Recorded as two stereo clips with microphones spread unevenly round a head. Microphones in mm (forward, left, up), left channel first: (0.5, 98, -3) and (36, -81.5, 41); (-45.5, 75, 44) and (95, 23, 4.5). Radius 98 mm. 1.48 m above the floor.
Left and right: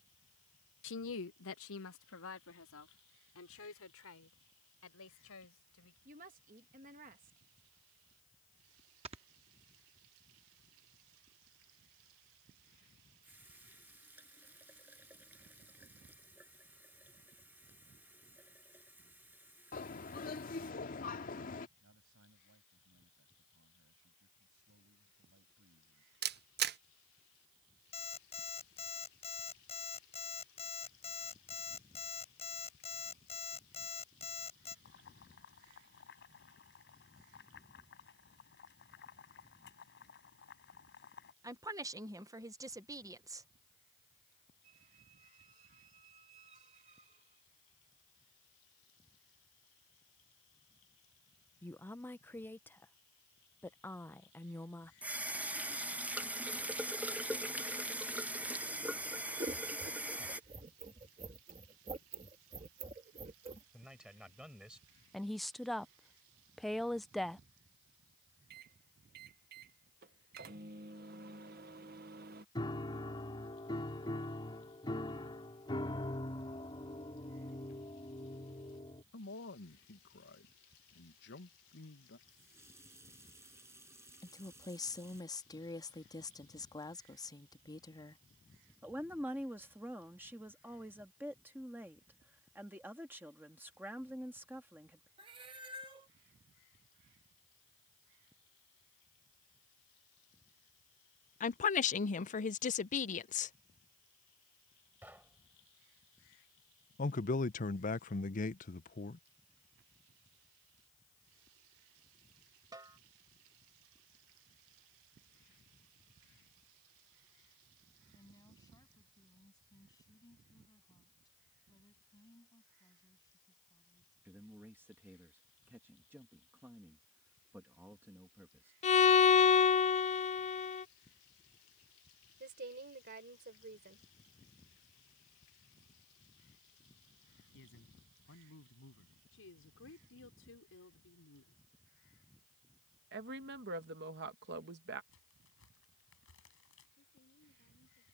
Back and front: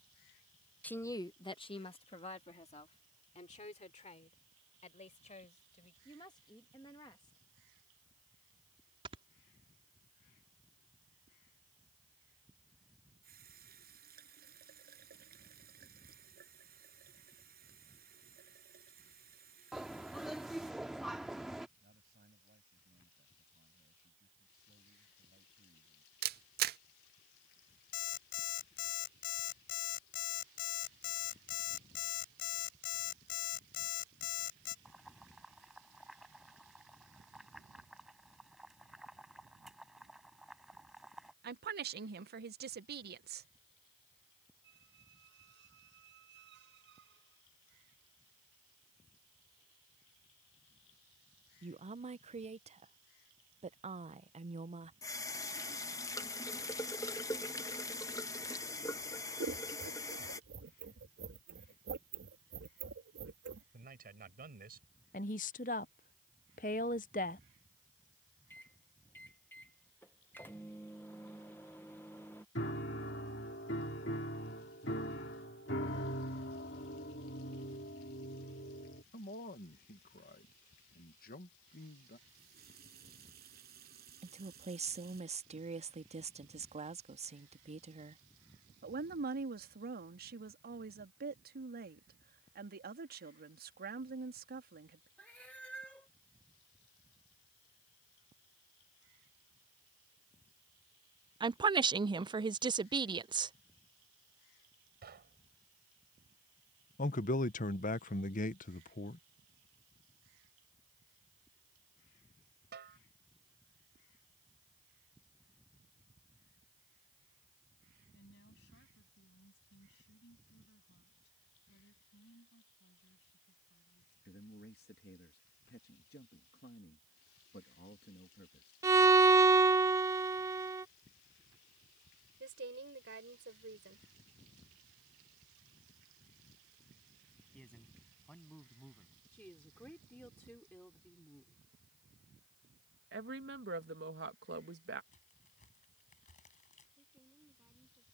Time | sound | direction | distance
0.8 | a woman speaking | 80° left | ?
6.0 | a woman speaking | 130° right | ?
9.1 | snoring | 90° right | ?
13.2 | a running tap | straight ahead | ?
19.7 | a bird | 100° left | ?
21.8 | a man speaking | 65° right | ?
26.2 | a camera shutter | 40° right | ?
27.9 | an alarm clock | 165° left | ?
34.9 | boiling | 70° left | ?
41.4 | a woman speaking | 5° right | ?
44.6 | a squeak | 30° right | ?
51.6 | a woman speaking | 25° left | ?
55.0 | a running tap | 150° right | ?
59.4 | scissors | 25° right | ?
63.7 | a man speaking | 5° left | ?
65.1 | a woman speaking | 165° right | ?
68.5 | a microwave | 120° right | ?
72.5 | a piano | 175° left | ?
79.1 | a man speaking | 135° left | ?
82.3 | a running tap | 5° right | ?
84.2 | a woman speaking | 30° left | ?
88.8 | a woman speaking | straight ahead | ?
95.2 | a cat meowing | 130° right | ?
101.4 | a woman speaking | 45° left | ?
105.0 | knocking | straight ahead | ?
107.0 | a man speaking | 155° left | ?
112.7 | a snare drum | 10° right | ?
118.1 | a woman speaking | 175° left | ?
124.2 | a man speaking | 160° right | ?
128.8 | a violin | 60° left | ?
132.4 | a woman speaking | 45° right | ?
137.5 | a man speaking | 80° left | ?
139.3 | a woman speaking | 85° left | ?
143.1 | a woman speaking | 55° right | ?
145.1 | a crack | 125° left | ?
147.0 | a woman speaking | 60° left | ?